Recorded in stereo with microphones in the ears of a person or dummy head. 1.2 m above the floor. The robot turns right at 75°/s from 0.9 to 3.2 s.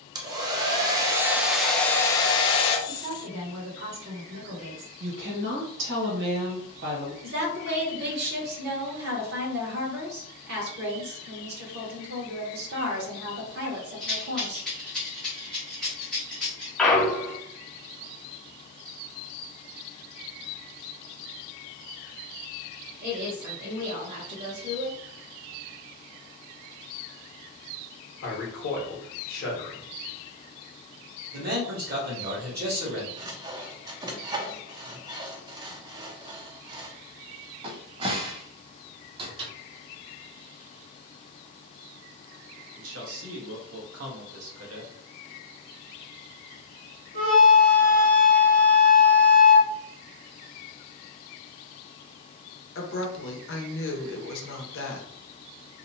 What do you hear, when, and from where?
0.1 s a hair dryer: 25° right (ahead or behind), 0.6 m; by 2.8 s 30° left (ahead or behind), 0.6 m
2.9 s a woman speaking: 45° right (ahead or behind), 1.3 m; by 4.9 s 65° right (ahead or behind), 1.3 m
5.0 s a woman speaking: 65° right (ahead or behind), 1.4 m
7.2 s a woman speaking: 60° right (ahead or behind), 1.0 m
14.0 s a rattle: 5° left (ahead or behind), 0.9 m
16.8 s a clunk: 5° left (ahead or behind), 0.6 m
23.0 s a woman speaking: 40° right (ahead or behind), 1.1 m
28.2 s a man speaking: 45° left (ahead or behind), 0.9 m
31.3 s a man speaking: 50° right (ahead or behind), 1.2 m
33.2 s sawing: 25° right (ahead or behind), 0.5 m
37.6 s a cupboard door: 30° right (ahead or behind), 0.5 m
42.8 s a man speaking: 75° right (ahead or behind), 0.9 m
47.1 s a flute: 45° right (ahead or behind), 1.6 m
52.8 s a woman speaking: 60° left (ahead or behind), 0.8 m